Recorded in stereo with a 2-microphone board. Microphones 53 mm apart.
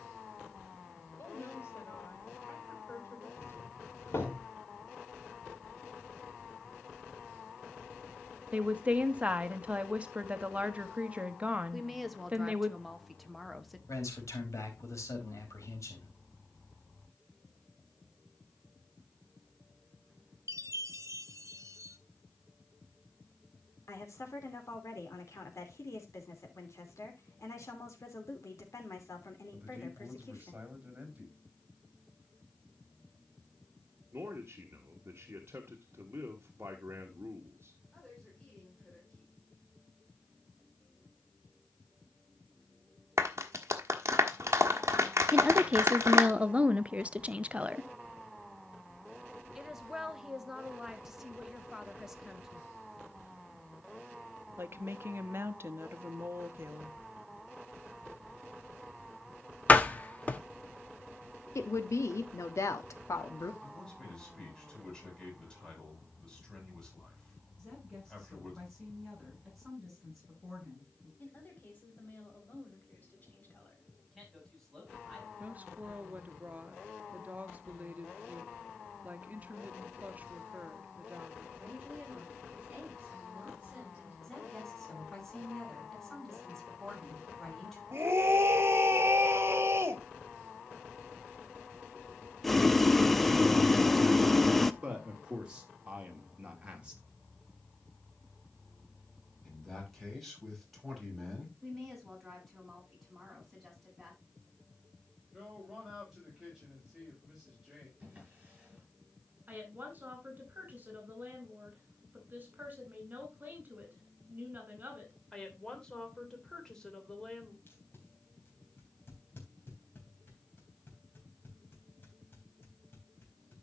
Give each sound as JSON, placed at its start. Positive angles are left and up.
{"t": 1.2, "sound": "a woman speaking", "side_deg": 50, "distance_m": 4.0}
{"t": 3.4, "sound": "a doorbell", "side_deg": 50, "distance_m": 3.5}
{"t": 8.5, "sound": "a woman speaking", "side_deg": -30, "distance_m": 1.1}
{"t": 11.7, "sound": "a woman speaking", "side_deg": 0, "distance_m": 1.1}
{"t": 13.9, "sound": "a man speaking", "side_deg": 80, "distance_m": 4.0}
{"t": 20.5, "sound": "a chime", "side_deg": -70, "distance_m": 0.7}
{"t": 23.9, "sound": "a woman speaking", "side_deg": 70, "distance_m": 3.0}
{"t": 29.5, "sound": "a man speaking", "side_deg": -25, "distance_m": 4.5}
{"t": 34.1, "sound": "a man speaking", "side_deg": -50, "distance_m": 1.4}
{"t": 37.9, "sound": "a woman speaking", "side_deg": 15, "distance_m": 6.0}
{"t": 43.2, "sound": "a clap", "side_deg": -60, "distance_m": 1.3}
{"t": 45.3, "sound": "a woman speaking", "side_deg": -25, "distance_m": 0.5}
{"t": 49.5, "sound": "a woman speaking", "side_deg": -10, "distance_m": 1.0}
{"t": 54.6, "sound": "a woman speaking", "side_deg": -50, "distance_m": 0.9}
{"t": 59.7, "sound": "a door slam", "side_deg": 30, "distance_m": 0.9}
{"t": 61.5, "sound": "a woman speaking", "side_deg": 70, "distance_m": 1.3}
{"t": 63.6, "sound": "a man speaking", "side_deg": 10, "distance_m": 7.0}
{"t": 67.6, "sound": "a woman speaking", "side_deg": 0, "distance_m": 8.0}
{"t": 71.2, "sound": "a woman speaking", "side_deg": 35, "distance_m": 4.5}
{"t": 74.0, "sound": "a man speaking", "side_deg": 10, "distance_m": 7.0}
{"t": 75.4, "sound": "a woman speaking", "side_deg": -35, "distance_m": 1.1}
{"t": 81.6, "sound": "a woman speaking", "side_deg": -15, "distance_m": 7.0}
{"t": 84.2, "sound": "a woman speaking", "side_deg": 5, "distance_m": 8.0}
{"t": 87.9, "sound": "a scream", "side_deg": -55, "distance_m": 1.6}
{"t": 92.4, "sound": "boiling", "side_deg": 0, "distance_m": 0.6}
{"t": 94.8, "sound": "a man speaking", "side_deg": -20, "distance_m": 2.5}
{"t": 99.4, "sound": "a man speaking", "side_deg": 5, "distance_m": 5.5}
{"t": 101.6, "sound": "a woman speaking", "side_deg": 0, "distance_m": 9.0}
{"t": 105.3, "sound": "a man speaking", "side_deg": -10, "distance_m": 6.0}
{"t": 108.0, "sound": "a drawer", "side_deg": -20, "distance_m": 7.5}
{"t": 109.5, "sound": "a woman speaking", "side_deg": -35, "distance_m": 4.0}
{"t": 115.3, "sound": "a woman speaking", "side_deg": 15, "distance_m": 3.0}
{"t": 117.7, "sound": "tape being pulled", "side_deg": 45, "distance_m": 3.5}